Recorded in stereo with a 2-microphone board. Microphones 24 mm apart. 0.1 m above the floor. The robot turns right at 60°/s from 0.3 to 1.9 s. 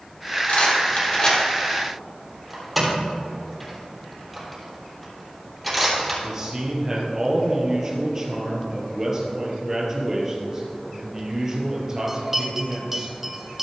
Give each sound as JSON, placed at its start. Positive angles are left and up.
{"t": 0.5, "sound": "a rattle", "side_deg": 60, "distance_m": 3.0}
{"t": 6.2, "sound": "a man speaking", "side_deg": -25, "distance_m": 2.5}
{"t": 12.1, "sound": "a bell", "side_deg": -10, "distance_m": 1.0}